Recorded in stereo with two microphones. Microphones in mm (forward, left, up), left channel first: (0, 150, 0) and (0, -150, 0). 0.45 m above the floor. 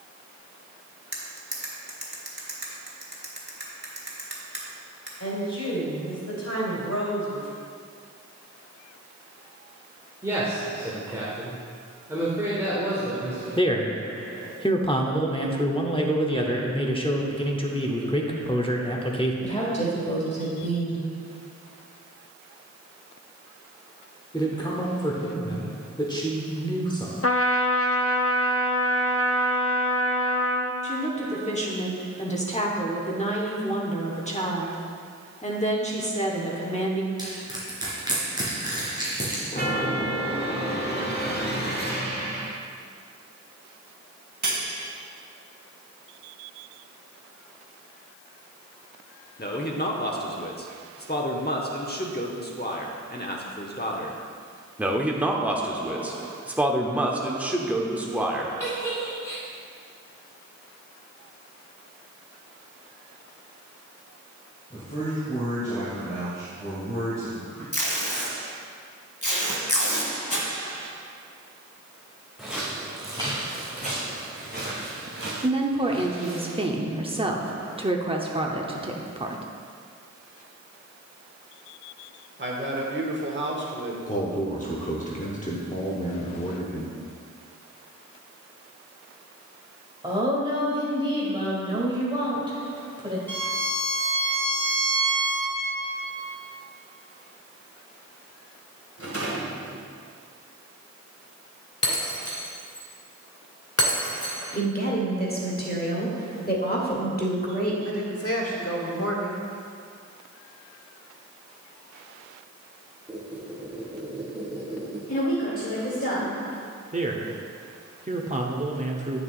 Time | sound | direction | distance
1.1 | cutlery clinking | 40° right (ahead or behind) | 1.8 m
5.2 | a woman speaking | 55° left (ahead or behind) | 2 m
10.2 | a man speaking | 10° right (ahead or behind) | 1.4 m
13.6 | a man speaking | 15° left (ahead or behind) | 0.8 m
19.4 | a woman speaking | 20° left (ahead or behind) | 1.8 m
24.3 | a man speaking | 15° left (ahead or behind) | 1.0 m
27.2 | a trumpet | 50° left (ahead or behind) | 0.5 m
30.8 | a woman speaking | 20° left (ahead or behind) | 0.9 m
37.2 | crushing | 15° right (ahead or behind) | 2.5 m
39.5 | a chime | 35° left (ahead or behind) | 1.1 m
44.4 | cutlery clinking | 75° right (ahead or behind) | 1.8 m
49.4 | a man speaking | 35° left (ahead or behind) | 0.8 m
54.8 | a man speaking | 5° right (ahead or behind) | 0.8 m
58.6 | a giggle | 85° left | 1.6 m
64.7 | a man speaking | 25° left (ahead or behind) | 2.5 m
67.7 | tape being pulled | 75° left (ahead or behind) | 1.4 m
72.4 | footsteps | centre (ahead or behind) | 2.5 m
75.4 | a woman speaking | 20° right (ahead or behind) | 0.7 m
82.4 | a man speaking | 40° right (ahead or behind) | 1.2 m
84.1 | a man speaking | 25° left (ahead or behind) | 0.9 m
90.0 | a woman speaking | 15° right (ahead or behind) | 2 m
93.3 | a violin | 75° right (ahead or behind) | 2.5 m
99.0 | a rattle | 50° right (ahead or behind) | 2 m
101.8 | breaking glass | 75° left (ahead or behind) | 2.5 m
104.5 | a woman speaking | 30° left (ahead or behind) | 1.5 m
107.8 | a woman speaking | 50° left (ahead or behind) | 1.3 m
113.1 | a squeak | 5° right (ahead or behind) | 2.5 m
115.1 | a woman speaking | 45° left (ahead or behind) | 1.4 m
116.9 | a man speaking | 25° right (ahead or behind) | 0.8 m